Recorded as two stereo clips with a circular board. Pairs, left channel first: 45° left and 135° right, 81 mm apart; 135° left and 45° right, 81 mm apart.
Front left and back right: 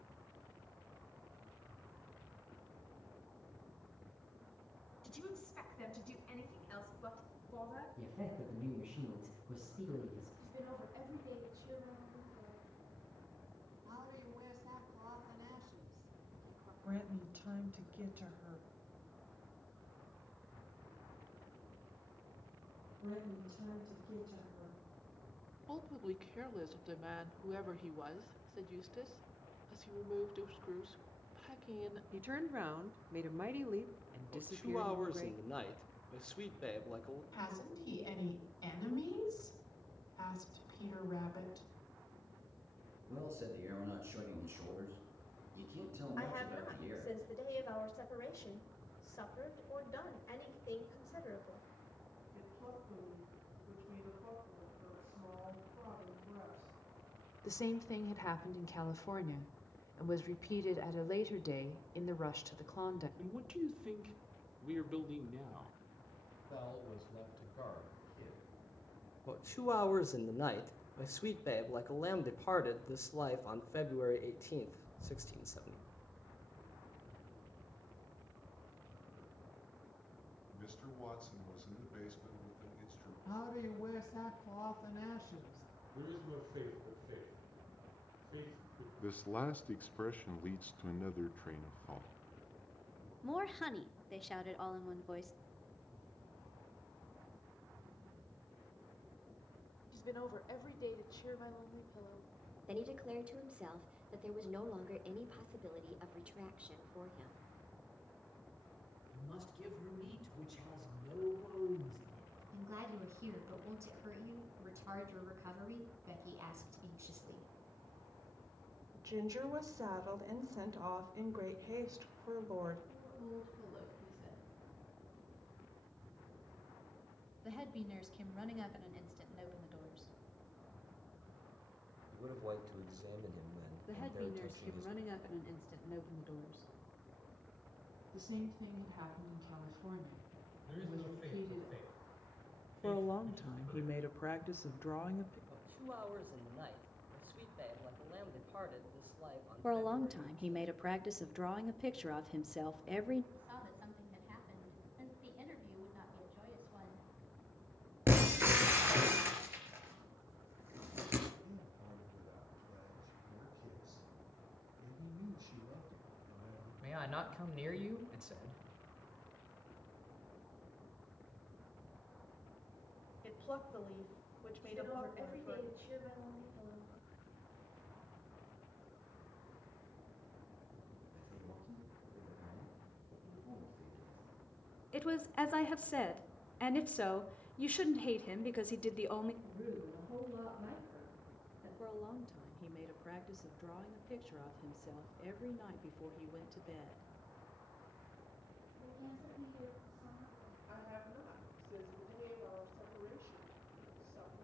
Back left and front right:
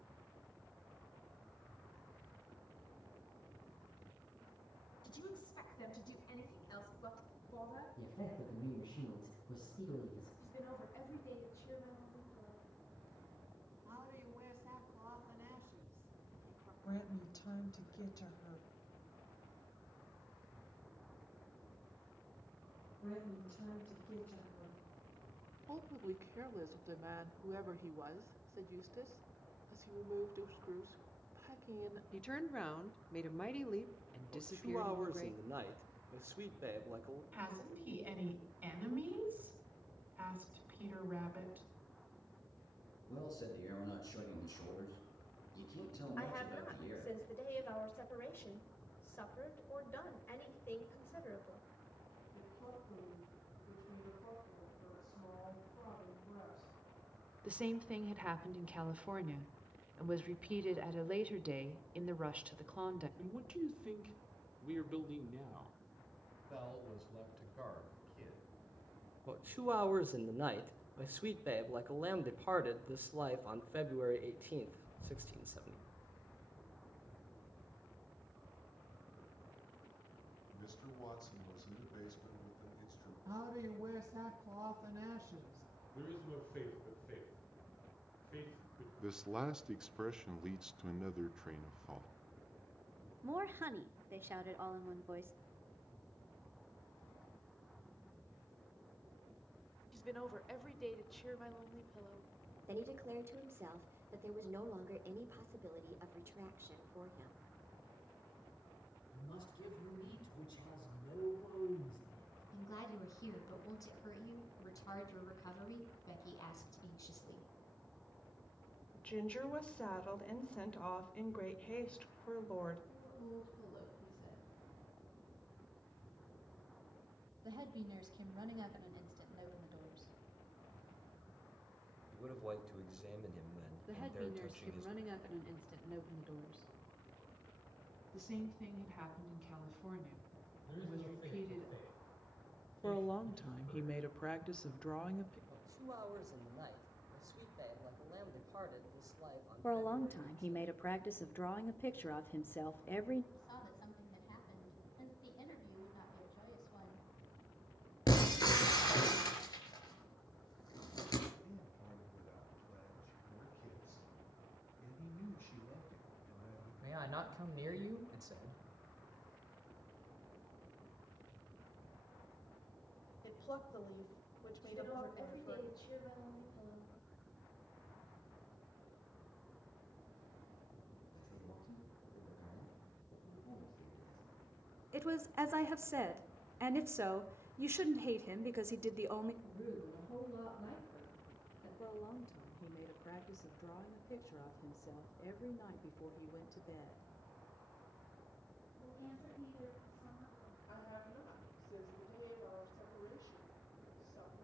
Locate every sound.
5.0 s a woman speaking: 130° left, 4 m; by 7.9 s 110° left, 6.5 m
8.0 s a man speaking: 150° left, 4 m
10.4 s a woman speaking: 175° right, 8 m
13.8 s a woman speaking: 105° right, 3.5 m
16.8 s a woman speaking: 160° left, 2.5 m
23.0 s a woman speaking: 155° right, 8.5 m
25.7 s a woman speaking: 60° right, 0.9 m
32.1 s a woman speaking: 160° right, 0.9 m
34.3 s a man speaking: 25° right, 1.1 m
37.3 s a woman speaking: 20° left, 3 m
43.1 s a man speaking: 170° left, 6.5 m
46.2 s a woman speaking: 80° left, 2 m
52.3 s a woman speaking: 170° left, 5 m
57.4 s a woman speaking: 20° left, 1.1 m
63.2 s a man speaking: 90° right, 1.4 m
66.5 s a man speaking: 40° left, 3 m
69.3 s a man speaking: 10° left, 0.9 m
74.8 s an explosion: 175° right, 0.8 m
80.5 s a man speaking: 120° left, 3 m
83.2 s a woman speaking: 5° right, 3 m
85.9 s a man speaking: 155° right, 8 m
89.0 s a man speaking: 15° left, 0.7 m
93.2 s a woman speaking: 45° right, 0.8 m
99.9 s a woman speaking: 45° left, 1.3 m
102.7 s a woman speaking: 75° right, 1.4 m
109.1 s a man speaking: 135° left, 7 m
112.5 s a woman speaking: 175° left, 4 m
119.0 s a woman speaking: 155° right, 1.7 m
122.9 s a woman speaking: 155° left, 5.5 m
127.4 s a woman speaking: 55° right, 2.5 m
132.1 s a man speaking: 125° right, 1.7 m
133.9 s a woman speaking: 10° left, 1.2 m
138.1 s a woman speaking: 130° right, 5 m
140.7 s a man speaking: 135° left, 7 m
142.8 s a woman speaking: 70° left, 0.9 m
145.5 s a man speaking: 75° right, 1.9 m
149.6 s a woman speaking: 150° left, 0.9 m
153.3 s a woman speaking: 155° left, 4 m
158.1 s breaking glass: 165° left, 4 m
161.4 s a man speaking: 160° right, 7 m
166.8 s a man speaking: 60° right, 2.5 m
173.2 s a woman speaking: 115° left, 2.5 m
174.6 s a woman speaking: 160° left, 8.5 m
181.1 s a man speaking: 155° left, 6 m
184.9 s a woman speaking: 20° right, 1.0 m
189.4 s a woman speaking: 170° left, 9 m
191.8 s a woman speaking: 130° left, 1.0 m
198.7 s a woman speaking: 170° right, 9.5 m
200.7 s a woman speaking: 170° left, 9.5 m